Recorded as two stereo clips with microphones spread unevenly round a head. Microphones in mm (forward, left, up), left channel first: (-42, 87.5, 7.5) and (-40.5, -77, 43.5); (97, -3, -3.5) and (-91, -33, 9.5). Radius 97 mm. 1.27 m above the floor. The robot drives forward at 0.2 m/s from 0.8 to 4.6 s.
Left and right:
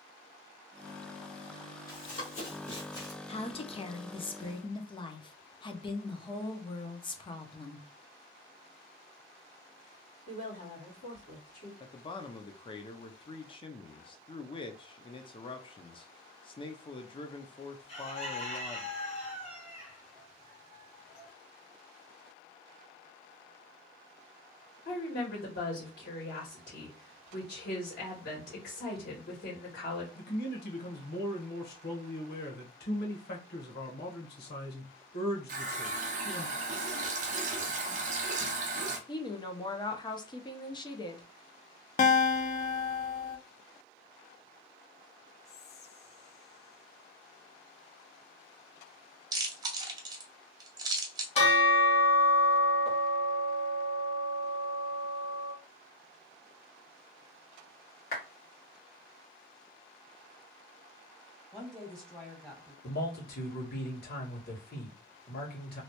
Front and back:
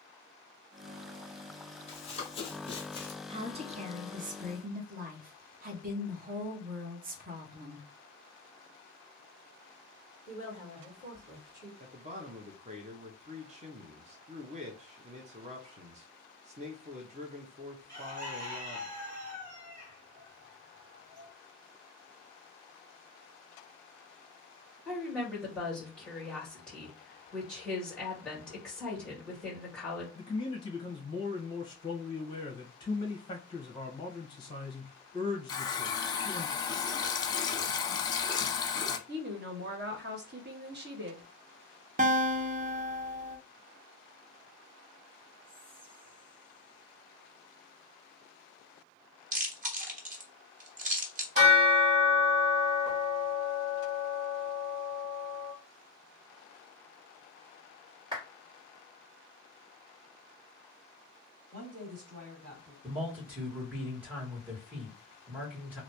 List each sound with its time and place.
1.9 s running footsteps: 55° left, 1.6 m; by 3.2 s 10° left, 1.3 m
3.3 s a woman speaking: 125° left, 0.7 m; by 7.8 s 140° left, 0.8 m
10.3 s a woman speaking: 110° left, 2 m
11.8 s a man speaking: 135° left, 0.6 m
17.9 s a bird: 140° left, 1.6 m
24.9 s a woman speaking: 100° left, 2 m
30.1 s a man speaking: 75° left, 1.2 m
35.5 s a running tap: 60° right, 0.6 m
39.1 s a woman speaking: 150° left, 0.9 m
42.0 s a guitar: 140° left, 0.6 m
45.5 s whispering: 110° left, 0.7 m
49.3 s chewing: 140° right, 0.8 m
51.4 s a bell: 145° left, 1.6 m
58.1 s a clap: 120° left, 2 m
61.5 s a woman speaking: straight behind, 1.9 m
62.8 s a man speaking: 105° left, 1.9 m